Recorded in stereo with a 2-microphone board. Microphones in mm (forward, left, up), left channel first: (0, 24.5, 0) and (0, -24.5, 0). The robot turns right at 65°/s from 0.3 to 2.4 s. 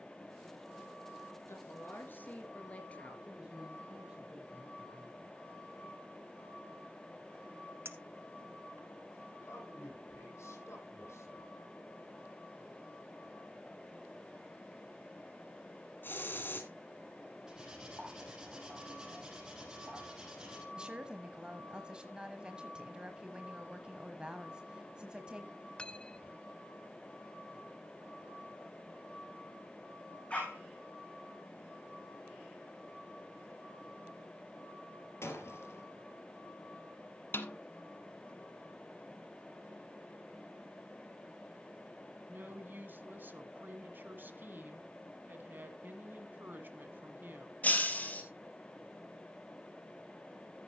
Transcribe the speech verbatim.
It's a large sea for lake trout. Assuredly, Nicolo, else I should not have ventured to interrupt you when you are working out of hours, since I take... No useless or premature scheme had had any encouragement from him.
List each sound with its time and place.
1.5 s a woman speaking: 85° left, 3.5 m; by 3.1 s 145° left, 3.5 m
3.2 s a man speaking: 15° right (ahead or behind), 3 m
7.8 s a clink: 60° right (ahead or behind), 1.2 m
9.4 s a man speaking: 80° left, 9.5 m
16.0 s a hiss: 50° left (ahead or behind), 2.5 m
17.5 s cutlery clinking: 15° right (ahead or behind), 4.5 m
20.8 s a woman speaking: 20° right (ahead or behind), 1.1 m
25.8 s cutlery clinking: 20° left (ahead or behind), 0.7 m
30.3 s a dog barking: 25° left (ahead or behind), 4.5 m
35.2 s breaking glass: 70° left (ahead or behind), 2.5 m
37.3 s a snare drum: 55° left (ahead or behind), 1.5 m
42.3 s a woman speaking: 45° right (ahead or behind), 1.8 m
47.6 s breaking glass: 30° left (ahead or behind), 3 m